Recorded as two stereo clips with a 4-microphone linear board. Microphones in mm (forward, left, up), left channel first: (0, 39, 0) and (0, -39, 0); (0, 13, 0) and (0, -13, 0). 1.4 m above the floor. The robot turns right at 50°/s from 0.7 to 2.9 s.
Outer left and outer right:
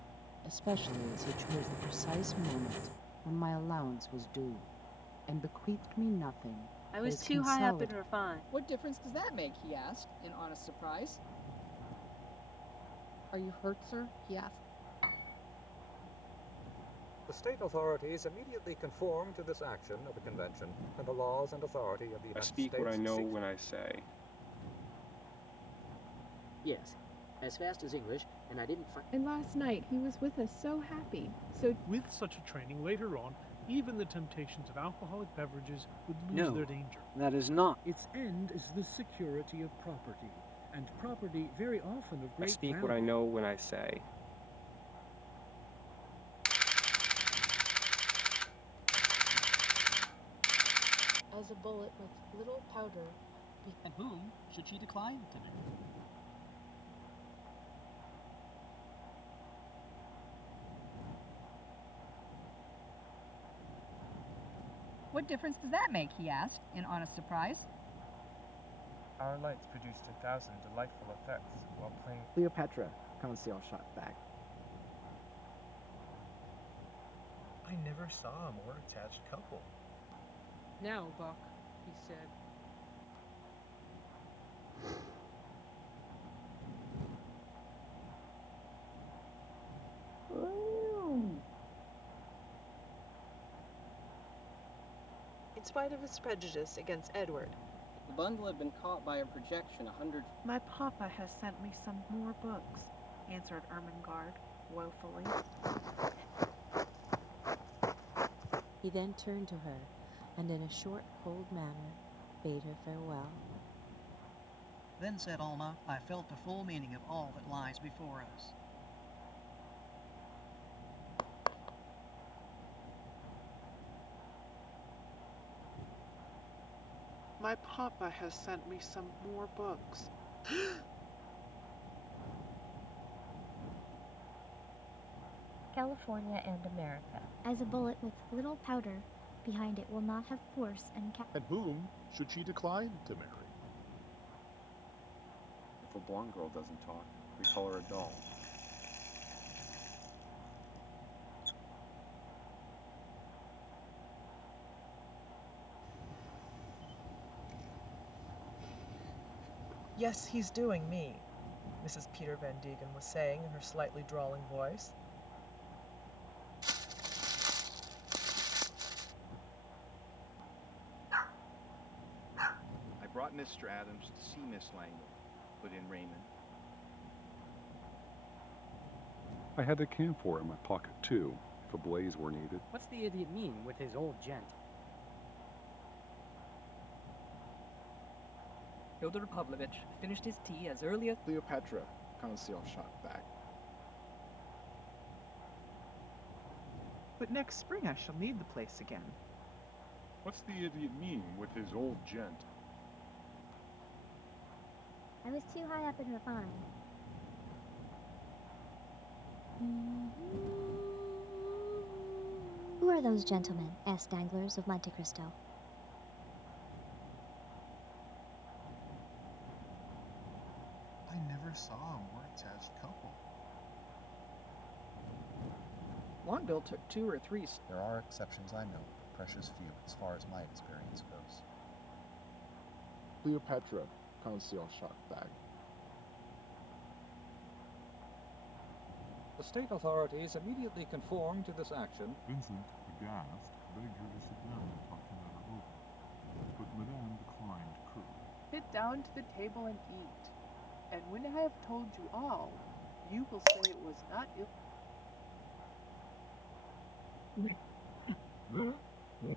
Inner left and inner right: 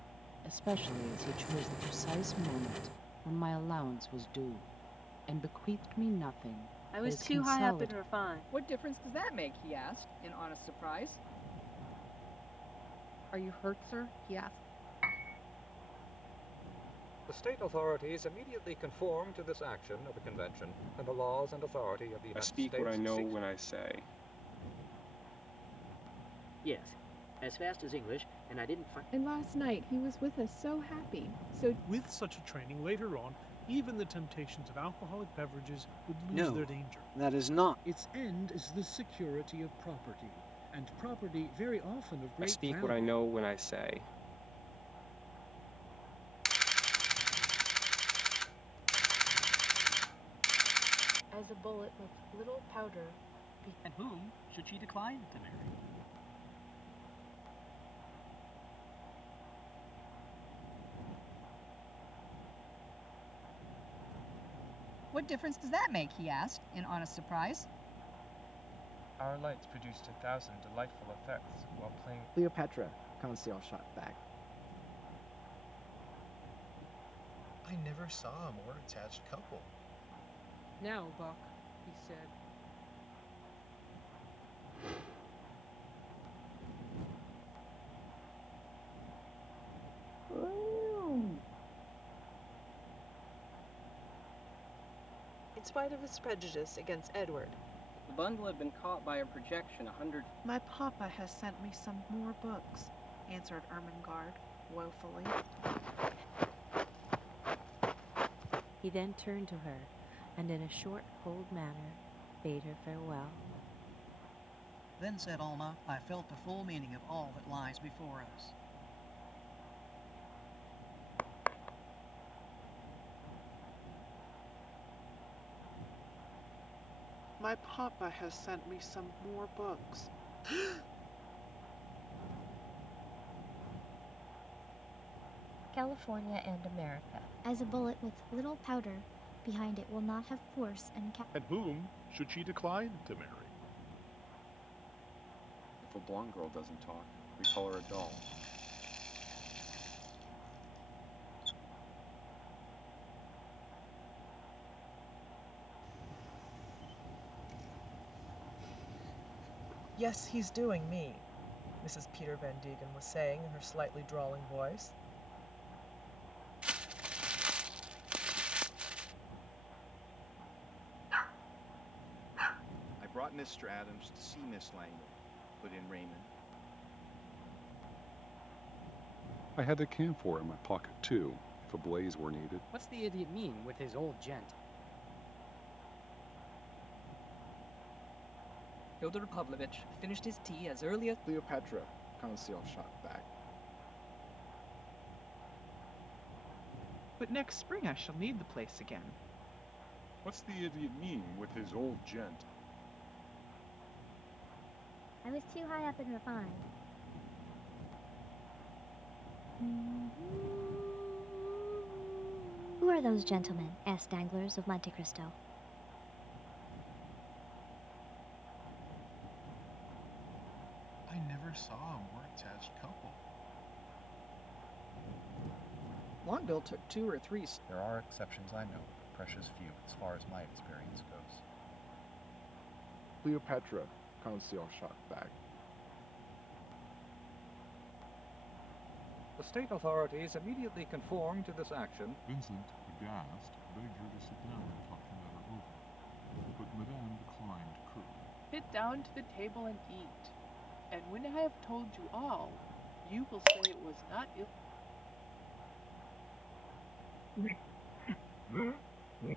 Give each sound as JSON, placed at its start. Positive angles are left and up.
{"t": 0.4, "sound": "a woman speaking", "azimuth_deg": -75}
{"t": 6.9, "sound": "a woman speaking", "side_deg": 0}
{"t": 8.5, "sound": "a woman speaking", "side_deg": 90}
{"t": 13.3, "sound": "a woman speaking", "side_deg": 80}
{"t": 15.0, "sound": "a piano", "side_deg": -70}
{"t": 17.3, "sound": "a man speaking", "side_deg": 40}
{"t": 22.4, "sound": "a man speaking", "side_deg": 20}
{"t": 26.6, "sound": "a man speaking", "side_deg": 55}
{"t": 29.1, "sound": "a woman speaking", "side_deg": -10}
{"t": 31.9, "sound": "a man speaking", "side_deg": -15}
{"t": 36.3, "sound": "a man speaking", "side_deg": -20}
{"t": 37.9, "sound": "a man speaking", "side_deg": -25}
{"t": 42.4, "sound": "a man speaking", "side_deg": -25}
{"t": 46.5, "sound": "a camera shutter", "side_deg": 10}
{"t": 51.3, "sound": "a woman speaking", "side_deg": -80}
{"t": 53.8, "sound": "a man speaking", "side_deg": 80}
{"t": 65.1, "sound": "a woman speaking", "side_deg": -20}
{"t": 69.2, "sound": "a man speaking", "side_deg": -30}
{"t": 72.4, "sound": "a man speaking", "side_deg": -25}
{"t": 77.6, "sound": "a man speaking", "side_deg": 25}
{"t": 80.8, "sound": "a woman speaking", "side_deg": 0}
{"t": 84.7, "sound": "a whoosh", "side_deg": -45}
{"t": 90.3, "sound": "a cat meowing", "side_deg": -30}
{"t": 95.6, "sound": "a woman speaking", "side_deg": -5}
{"t": 98.1, "sound": "a man speaking", "side_deg": 75}
{"t": 100.4, "sound": "a woman speaking", "side_deg": -25}
{"t": 105.2, "sound": "running footsteps", "side_deg": 45}
{"t": 108.8, "sound": "a woman speaking", "side_deg": -60}
{"t": 115.0, "sound": "a man speaking", "side_deg": 5}
{"t": 121.2, "sound": "a crack", "side_deg": 90}
{"t": 127.4, "sound": "a woman speaking", "side_deg": -5}
{"t": 130.4, "sound": "a gasp", "side_deg": 10}
{"t": 135.7, "sound": "a woman speaking", "side_deg": -20}
{"t": 137.4, "sound": "a woman speaking", "side_deg": 15}
{"t": 141.3, "sound": "a man speaking", "side_deg": -55}
{"t": 145.8, "sound": "a man speaking", "side_deg": 30}
{"t": 147.4, "sound": "a running tap", "side_deg": 30}
{"t": 155.8, "sound": "a camera shutter", "side_deg": -10}
{"t": 160.0, "sound": "a woman speaking", "side_deg": 0}
{"t": 166.6, "sound": "crumpling", "side_deg": -55}
{"t": 171.1, "sound": "a dog barking", "side_deg": -40}
{"t": 173.0, "sound": "a man speaking", "side_deg": -20}
{"t": 179.6, "sound": "a man speaking", "side_deg": 25}
{"t": 182.7, "sound": "a man speaking", "side_deg": -25}
{"t": 189.0, "sound": "a man speaking", "side_deg": 25}
{"t": 191.3, "sound": "a man speaking", "side_deg": 0}
{"t": 197.2, "sound": "a woman speaking", "side_deg": -35}
{"t": 200.2, "sound": "a man speaking", "side_deg": -15}
{"t": 205.2, "sound": "a woman speaking", "side_deg": 45}
{"t": 209.6, "sound": "singing", "side_deg": 70}
{"t": 212.8, "sound": "a woman speaking", "side_deg": -50}
{"t": 221.1, "sound": "a man speaking", "side_deg": 45}
{"t": 226.2, "sound": "a man speaking", "side_deg": -20}
{"t": 227.7, "sound": "a man speaking", "side_deg": 55}
{"t": 233.2, "sound": "a man speaking", "side_deg": -85}
{"t": 239.4, "sound": "a man speaking", "side_deg": -85}
{"t": 242.3, "sound": "a man speaking", "side_deg": 30}
{"t": 248.5, "sound": "a woman speaking", "side_deg": 40}
{"t": 253.5, "sound": "dripping", "side_deg": -45}
{"t": 257.4, "sound": "a squeak", "side_deg": 75}